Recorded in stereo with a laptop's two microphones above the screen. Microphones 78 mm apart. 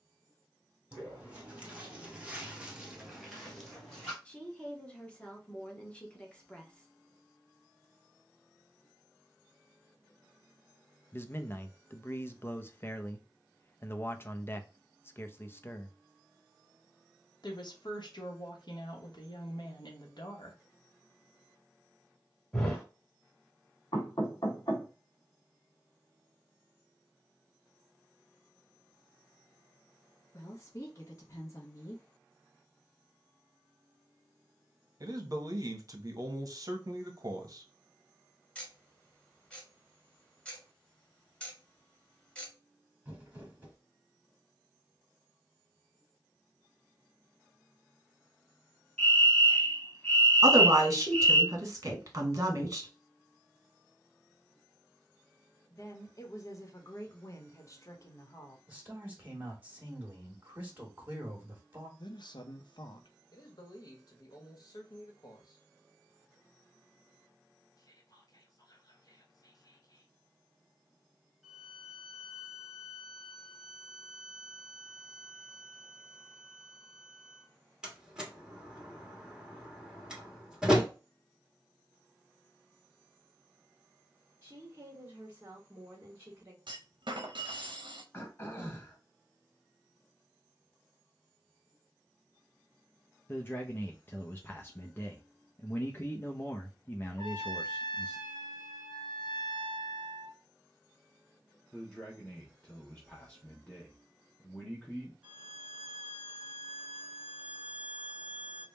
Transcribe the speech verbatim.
She hated herself more than she could express. It is midnight, the breeze blows fairly, and the watch on deck scarcely stir. It was first your walking out with a young man in the dark. Well, speak if it depends on me. It is believed to be almost certainly the cause. Otherwise, she too had escaped undamaged. Then it was as if a great wind had stricken the hull. The stars came out singly and crystal clear over the fog. Then a sudden thought. It is believed to be almost certainly the cause. She hated herself more than she could express. The dragon ate till it was past midday, and when he could eat no more, he mounted his horse. And the dragon ate till it was past midday, and when he could eat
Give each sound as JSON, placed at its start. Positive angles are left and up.
{"t": 0.9, "sound": "footsteps", "side_deg": -15, "distance_m": 1.9}
{"t": 4.2, "sound": "a woman speaking", "side_deg": 15, "distance_m": 1.0}
{"t": 11.1, "sound": "a man speaking", "side_deg": 30, "distance_m": 0.6}
{"t": 17.4, "sound": "a woman speaking", "side_deg": 65, "distance_m": 1.0}
{"t": 22.5, "sound": "a thud", "side_deg": 10, "distance_m": 1.9}
{"t": 23.9, "sound": "knocking", "side_deg": 65, "distance_m": 1.5}
{"t": 30.3, "sound": "a woman speaking", "side_deg": 40, "distance_m": 0.9}
{"t": 35.0, "sound": "a man speaking", "side_deg": -45, "distance_m": 1.1}
{"t": 38.5, "sound": "ticking", "side_deg": 15, "distance_m": 1.3}
{"t": 43.0, "sound": "crumpling", "side_deg": -20, "distance_m": 1.8}
{"t": 49.0, "sound": "a fire alarm", "side_deg": 20, "distance_m": 1.3}
{"t": 50.4, "sound": "a woman speaking", "side_deg": -40, "distance_m": 1.8}
{"t": 55.7, "sound": "a woman speaking", "side_deg": 40, "distance_m": 1.1}
{"t": 58.7, "sound": "a man speaking", "side_deg": -25, "distance_m": 1.6}
{"t": 62.0, "sound": "a man speaking", "side_deg": 70, "distance_m": 0.8}
{"t": 63.3, "sound": "a man speaking", "side_deg": 55, "distance_m": 1.3}
{"t": 67.8, "sound": "whispering", "side_deg": 50, "distance_m": 1.3}
{"t": 71.4, "sound": "a violin", "side_deg": -10, "distance_m": 0.6}
{"t": 77.8, "sound": "a door slam", "side_deg": -10, "distance_m": 1.6}
{"t": 84.4, "sound": "a woman speaking", "side_deg": -25, "distance_m": 1.6}
{"t": 86.7, "sound": "a clunk", "side_deg": -85, "distance_m": 0.6}
{"t": 88.1, "sound": "throat clearing", "side_deg": 25, "distance_m": 1.5}
{"t": 93.3, "sound": "a man speaking", "side_deg": 30, "distance_m": 0.6}
{"t": 97.2, "sound": "a trumpet", "side_deg": 65, "distance_m": 1.4}
{"t": 101.7, "sound": "a man speaking", "side_deg": 10, "distance_m": 0.6}
{"t": 105.2, "sound": "a violin", "side_deg": -20, "distance_m": 1.2}